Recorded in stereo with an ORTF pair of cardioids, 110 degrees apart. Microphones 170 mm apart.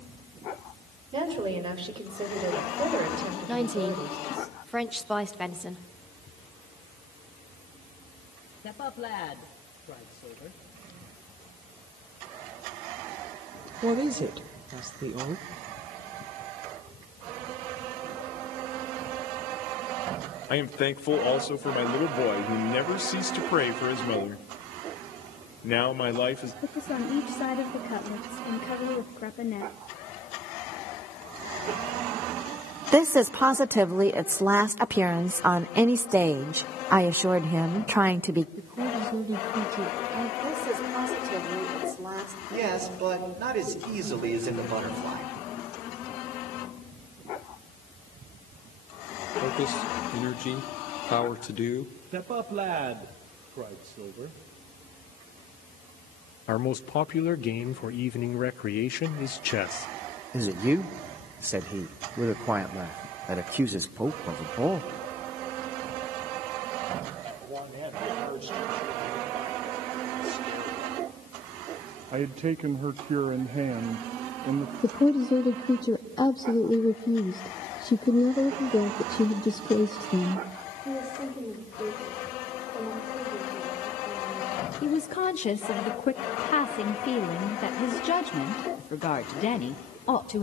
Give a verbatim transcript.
Naturally enough, she considered it a further attempt. nineteen. French spiced venison. Step up, lad, cried Silver. What is it? Asked the old. I am thankful also for my little boy who never ceased to pray for his mother. Now my life is... Put this on each side of the cutlets and cover with crepinette. This is positively its last appearance on any stage, I assured him, trying to be... The court is only printed. This is positively its last... Yes, but not as easily as in the Butterfly. Focus, energy, power to do. Step up, lad, cried Silver. Our most popular game for evening recreation is chess. Is it you? Said he, with a quiet laugh, that accuses Pope of a bull. I had taken her cure in hand, and the... The poor deserted creature absolutely refused. She could never forget that she had disgraced him. He was thinking of He was conscious of the quick passing feeling that his judgment, with regard to Denny, ought to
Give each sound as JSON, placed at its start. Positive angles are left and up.
{"t": 1.1, "sound": "a woman speaking", "azimuth_deg": -30, "distance_m": 7.0}
{"t": 3.5, "sound": "a woman speaking", "azimuth_deg": 0, "distance_m": 2.0}
{"t": 8.6, "sound": "a man speaking", "azimuth_deg": 60, "distance_m": 1.9}
{"t": 13.8, "sound": "a woman speaking", "azimuth_deg": -30, "distance_m": 1.4}
{"t": 20.5, "sound": "a man speaking", "azimuth_deg": 65, "distance_m": 1.0}
{"t": 26.6, "sound": "a woman speaking", "azimuth_deg": 50, "distance_m": 1.0}
{"t": 32.9, "sound": "a woman speaking", "azimuth_deg": -15, "distance_m": 0.8}
{"t": 38.6, "sound": "a woman speaking", "azimuth_deg": -20, "distance_m": 1.4}
{"t": 40.4, "sound": "a woman speaking", "azimuth_deg": -15, "distance_m": 5.5}
{"t": 42.5, "sound": "a man speaking", "azimuth_deg": -70, "distance_m": 5.0}
{"t": 49.4, "sound": "a man speaking", "azimuth_deg": 50, "distance_m": 1.0}
{"t": 52.1, "sound": "a man speaking", "azimuth_deg": -50, "distance_m": 1.6}
{"t": 56.5, "sound": "a man speaking", "azimuth_deg": 70, "distance_m": 0.5}
{"t": 60.3, "sound": "a man speaking", "azimuth_deg": -10, "distance_m": 0.9}
{"t": 67.2, "sound": "a man speaking", "azimuth_deg": -35, "distance_m": 4.5}
{"t": 72.1, "sound": "a man speaking", "azimuth_deg": -40, "distance_m": 0.8}
{"t": 74.8, "sound": "a woman speaking", "azimuth_deg": 25, "distance_m": 0.8}
{"t": 80.8, "sound": "a woman speaking", "azimuth_deg": -5, "distance_m": 5.0}
{"t": 84.8, "sound": "a woman speaking", "azimuth_deg": 45, "distance_m": 1.0}